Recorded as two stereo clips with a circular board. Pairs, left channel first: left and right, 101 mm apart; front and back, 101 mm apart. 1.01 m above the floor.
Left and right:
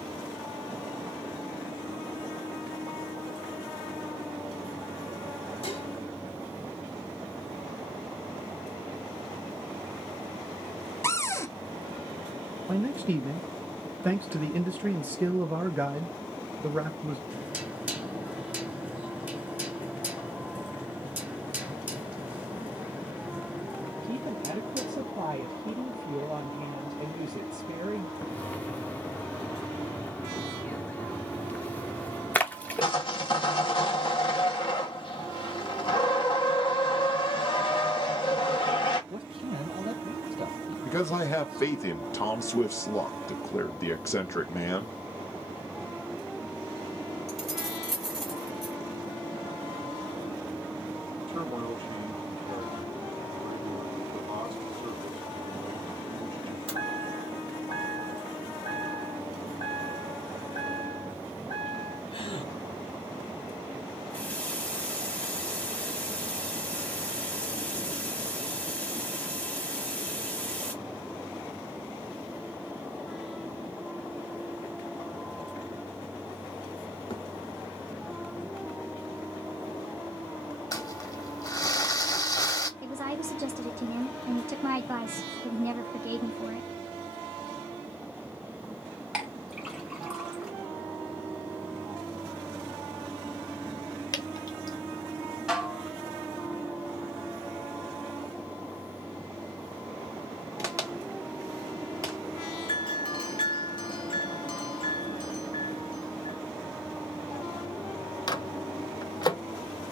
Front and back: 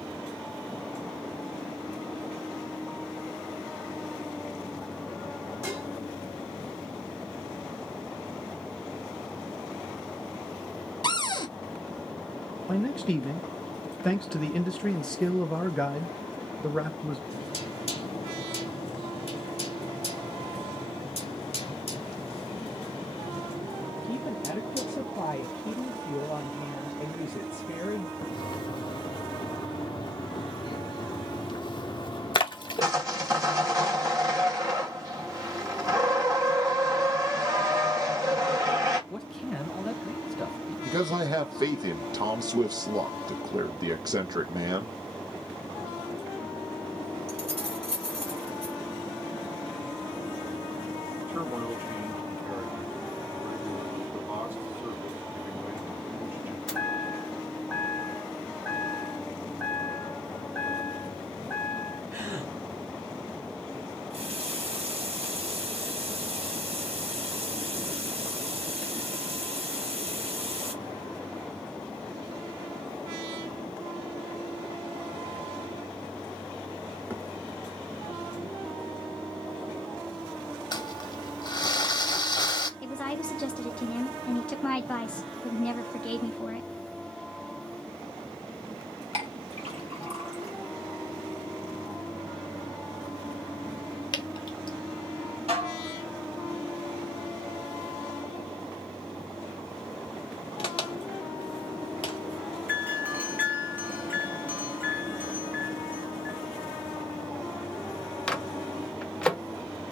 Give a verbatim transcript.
By next evening, thanks to the industry and skill of our guide, the raft was... Keep an adequate supply of heating fuel on hand and use it sparingly. What can all that big stuff? Because I have faith in Tom Swift's luck, declared the eccentric man. Turmoil suggested it to him, and he took my advice, but never forgave me for it.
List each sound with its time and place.
5.6 s dishes clattering: 115° left, 1.8 m
11.0 s a cupboard door: 30° left, 0.5 m
12.7 s a man speaking: 70° right, 0.7 m
17.3 s knocking: 15° right, 2 m
24.0 s a woman speaking: 60° right, 1.1 m
28.2 s a splash: 20° left, 0.8 m
32.8 s sawing: 125° left, 1.5 m
39.1 s a man speaking: 85° right, 0.5 m
40.9 s a man speaking: 145° left, 0.8 m
47.3 s keys jangling: straight behind, 2.5 m
51.2 s a man speaking: 110° right, 1.6 m
56.7 s a chime: 85° right, 2 m
62.1 s a gasp: 115° left, 1.9 m
64.1 s a running tap: 165° left, 1.2 m
77.1 s a thud: 110° left, 1.0 m
80.7 s crumpling: 40° left, 0.9 m
82.8 s a woman speaking: 65° right, 0.6 m
89.1 s a clink: 175° right, 1.8 m
94.1 s dripping: 40° left, 0.7 m
95.5 s dishes clattering: 175° right, 1.0 m
100.6 s a crack: 30° right, 1.4 m
102.7 s a doorbell: 110° left, 1.0 m
108.3 s a microwave: 80° left, 0.6 m